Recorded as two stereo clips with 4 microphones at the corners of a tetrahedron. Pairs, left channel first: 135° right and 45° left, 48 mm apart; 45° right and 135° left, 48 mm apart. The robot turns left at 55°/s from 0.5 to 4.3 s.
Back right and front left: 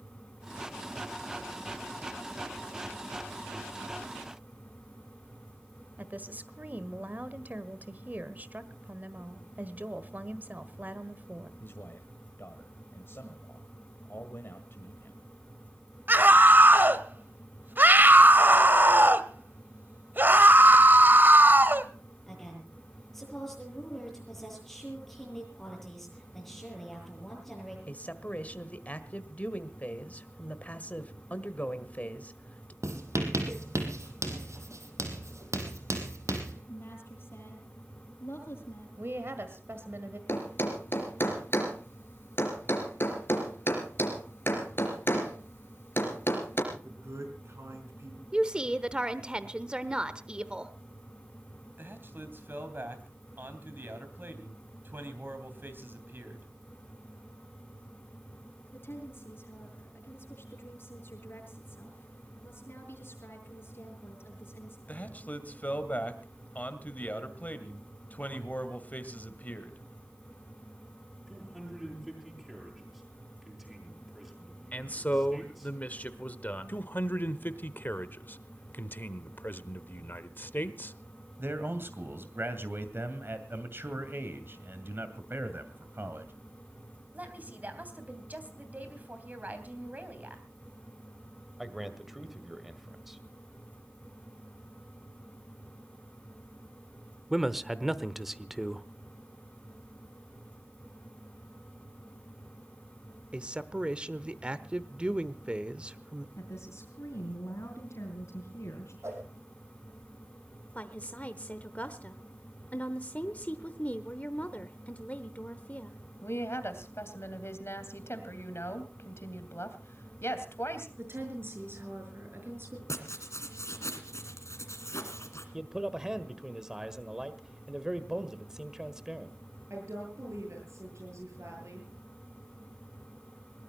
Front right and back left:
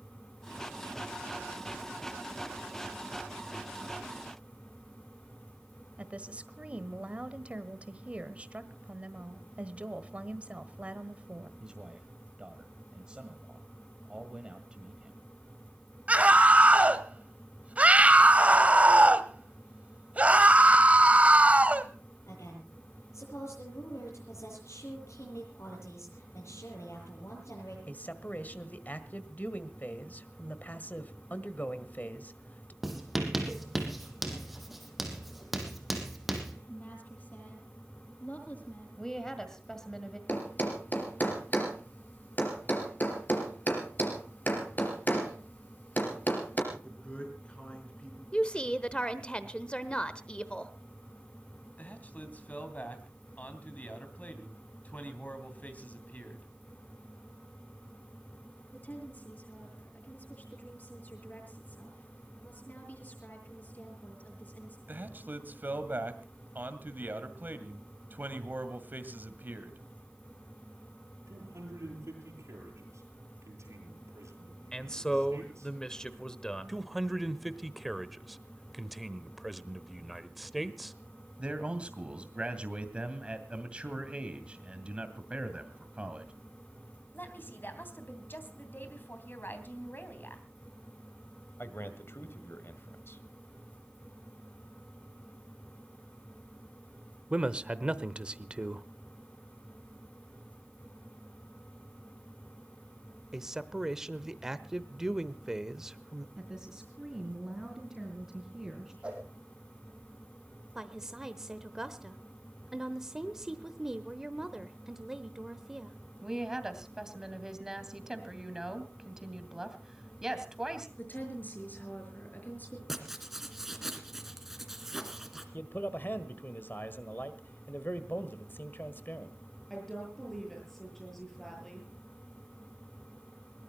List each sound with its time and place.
6.0 s a woman speaking: 85° left, 1.3 m
11.6 s a man speaking: 160° right, 1.5 m
16.1 s a scream: 80° left, 1.5 m
22.3 s a woman speaking: 50° right, 8.5 m
27.9 s a man speaking: 85° right, 1.5 m
32.8 s writing: 45° left, 2.5 m
36.7 s a woman speaking: 95° right, 9 m
39.0 s a woman speaking: 30° left, 1.7 m
40.3 s a thud: 95° right, 3.5 m
46.7 s a man speaking: 20° left, 5.5 m
48.3 s a woman speaking: straight ahead, 1.0 m
51.8 s a man speaking: 10° left, 3 m
58.7 s a woman speaking: 95° right, 8.5 m
64.9 s a man speaking: 175° left, 1.9 m
71.3 s a man speaking: 130° left, 9 m
74.7 s a man speaking: 110° right, 1.3 m
76.7 s a man speaking: 140° right, 1.0 m
81.4 s a man speaking: 75° left, 2.5 m
87.1 s a woman speaking: 5° right, 3 m
91.6 s a man speaking: 40° right, 1.9 m
97.3 s a man speaking: 120° left, 0.8 m
103.3 s a man speaking: 75° left, 0.9 m
106.3 s a woman speaking: 140° right, 4 m
109.0 s a whoosh: 65° left, 4.5 m
110.8 s a woman speaking: 155° right, 0.9 m
116.2 s a woman speaking: 150° right, 2.5 m
121.0 s a woman speaking: 5° left, 6 m
122.9 s writing: 140° right, 2.5 m
125.5 s a man speaking: 30° right, 1.4 m
129.7 s a woman speaking: 40° left, 9.5 m